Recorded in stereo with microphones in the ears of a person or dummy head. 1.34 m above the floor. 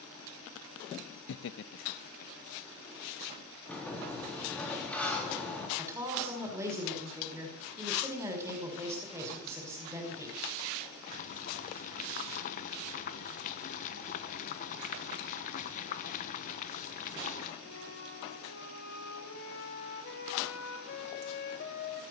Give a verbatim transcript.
A tall, somewhat lazy-looking figure, he was sitting at a table face to face with the citizen deputy.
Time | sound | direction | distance
1.3 | laughter | 70° left (ahead or behind) | 0.9 m
3.7 | a sliding door | 5° left (ahead or behind) | 3 m
5.8 | a woman speaking | 10° right (ahead or behind) | 5.5 m
11.1 | boiling | 45° left (ahead or behind) | 1.1 m
17.6 | a flute | 65° left (ahead or behind) | 3 m